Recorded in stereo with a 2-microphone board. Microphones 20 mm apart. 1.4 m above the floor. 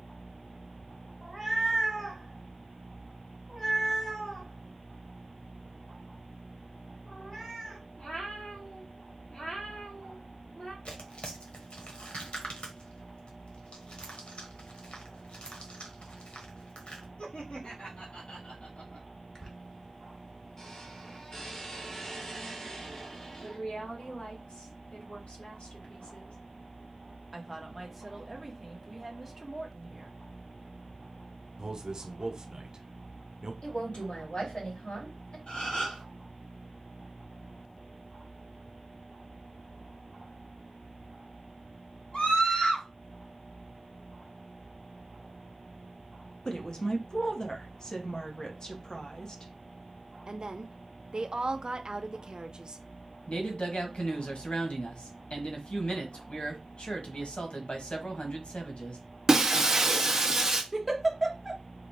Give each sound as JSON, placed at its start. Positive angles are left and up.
{"t": 1.2, "sound": "a cat meowing", "side_deg": 25, "distance_m": 1.4}
{"t": 8.0, "sound": "a cat meowing", "side_deg": 55, "distance_m": 1.6}
{"t": 10.8, "sound": "tearing paper", "side_deg": 70, "distance_m": 1.1}
{"t": 17.2, "sound": "laughter", "side_deg": 70, "distance_m": 2.5}
{"t": 19.4, "sound": "a squeak", "side_deg": 30, "distance_m": 1.0}
{"t": 23.4, "sound": "a woman speaking", "side_deg": 80, "distance_m": 1.6}
{"t": 27.3, "sound": "a woman speaking", "side_deg": 0, "distance_m": 1.1}
{"t": 31.6, "sound": "a man speaking", "side_deg": -40, "distance_m": 1.0}
{"t": 33.6, "sound": "a woman speaking", "side_deg": 60, "distance_m": 2.5}
{"t": 35.5, "sound": "a gasp", "side_deg": 75, "distance_m": 2.5}
{"t": 42.1, "sound": "a scream", "side_deg": 65, "distance_m": 2.5}
{"t": 46.5, "sound": "a woman speaking", "side_deg": 40, "distance_m": 1.0}
{"t": 50.3, "sound": "a woman speaking", "side_deg": -45, "distance_m": 0.6}
{"t": 53.3, "sound": "a man speaking", "side_deg": 65, "distance_m": 1.1}
{"t": 59.3, "sound": "breaking glass", "side_deg": -20, "distance_m": 0.9}
{"t": 60.7, "sound": "a giggle", "side_deg": 5, "distance_m": 1.0}